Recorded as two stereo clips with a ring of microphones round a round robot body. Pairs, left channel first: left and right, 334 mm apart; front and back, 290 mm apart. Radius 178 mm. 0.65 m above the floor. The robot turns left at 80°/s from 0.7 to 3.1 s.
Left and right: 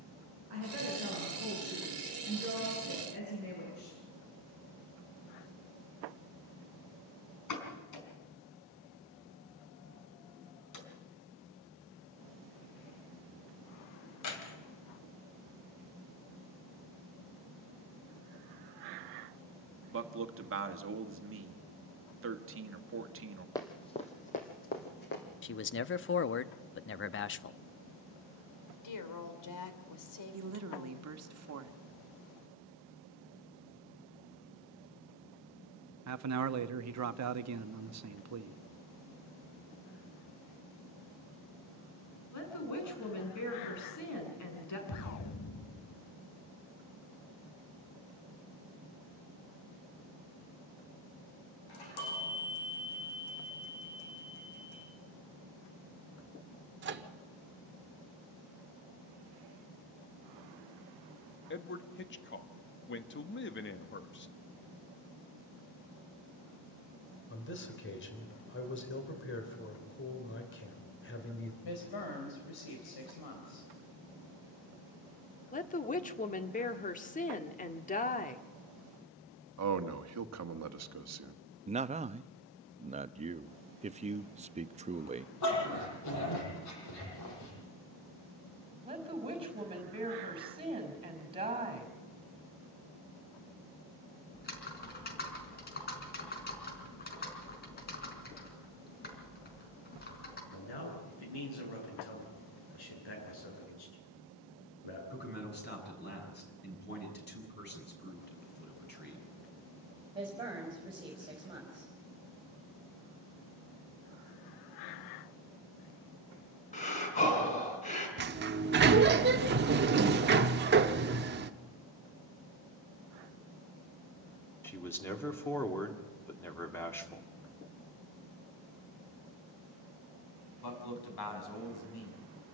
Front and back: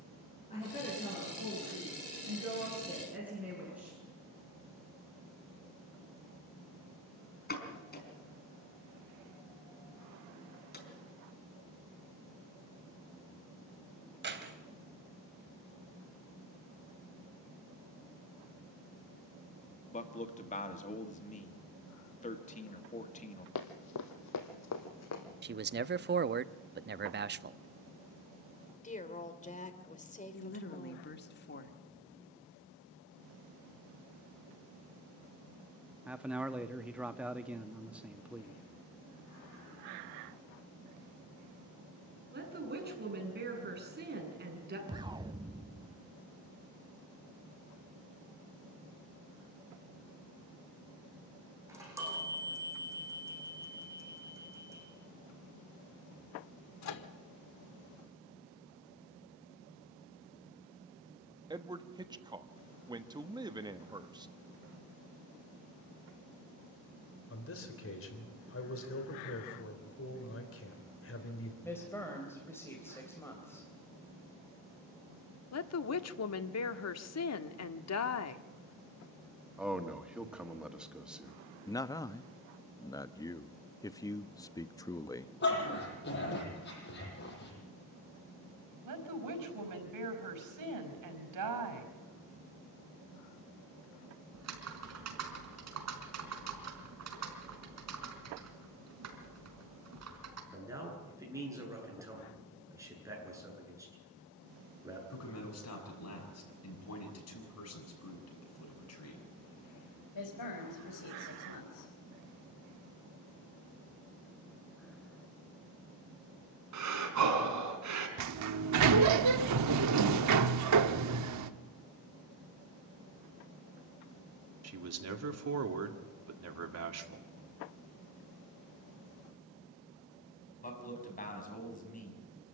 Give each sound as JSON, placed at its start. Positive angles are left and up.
{"t": 0.5, "sound": "a woman speaking", "azimuth_deg": -70, "distance_m": 7.5}
{"t": 7.5, "sound": "a pop", "azimuth_deg": 55, "distance_m": 4.5}
{"t": 14.2, "sound": "keys jangling", "azimuth_deg": 130, "distance_m": 3.0}
{"t": 19.9, "sound": "a man speaking", "azimuth_deg": -55, "distance_m": 1.6}
{"t": 23.6, "sound": "running footsteps", "azimuth_deg": 10, "distance_m": 1.8}
{"t": 25.4, "sound": "a man speaking", "azimuth_deg": 135, "distance_m": 0.7}
{"t": 28.8, "sound": "a woman speaking", "azimuth_deg": 65, "distance_m": 2.5}
{"t": 30.3, "sound": "a woman speaking", "azimuth_deg": -55, "distance_m": 1.5}
{"t": 36.1, "sound": "a man speaking", "azimuth_deg": -95, "distance_m": 0.8}
{"t": 42.3, "sound": "a woman speaking", "azimuth_deg": 125, "distance_m": 7.0}
{"t": 44.9, "sound": "an explosion", "azimuth_deg": 110, "distance_m": 0.6}
{"t": 51.7, "sound": "a chime", "azimuth_deg": 100, "distance_m": 10.0}
{"t": 56.8, "sound": "a microwave", "azimuth_deg": -35, "distance_m": 1.2}
{"t": 61.5, "sound": "a man speaking", "azimuth_deg": 115, "distance_m": 1.3}
{"t": 67.3, "sound": "a man speaking", "azimuth_deg": 35, "distance_m": 3.5}
{"t": 71.6, "sound": "a woman speaking", "azimuth_deg": 80, "distance_m": 3.5}
{"t": 75.5, "sound": "a woman speaking", "azimuth_deg": 25, "distance_m": 1.3}
{"t": 79.6, "sound": "a man speaking", "azimuth_deg": -95, "distance_m": 1.4}
{"t": 81.7, "sound": "a man speaking", "azimuth_deg": -55, "distance_m": 0.5}
{"t": 85.4, "sound": "a dog barking", "azimuth_deg": 50, "distance_m": 9.5}
{"t": 88.8, "sound": "a woman speaking", "azimuth_deg": -165, "distance_m": 5.0}
{"t": 94.3, "sound": "typing on a keyboard", "azimuth_deg": 150, "distance_m": 4.5}
{"t": 100.5, "sound": "a man speaking", "azimuth_deg": 100, "distance_m": 10.0}
{"t": 105.1, "sound": "a man speaking", "azimuth_deg": 30, "distance_m": 7.0}
{"t": 110.1, "sound": "a woman speaking", "azimuth_deg": -15, "distance_m": 4.0}
{"t": 116.7, "sound": "breathing", "azimuth_deg": 160, "distance_m": 3.5}
{"t": 118.2, "sound": "a sliding door", "azimuth_deg": -150, "distance_m": 0.9}
{"t": 124.6, "sound": "a man speaking", "azimuth_deg": 170, "distance_m": 2.0}
{"t": 130.6, "sound": "a man speaking", "azimuth_deg": 60, "distance_m": 6.0}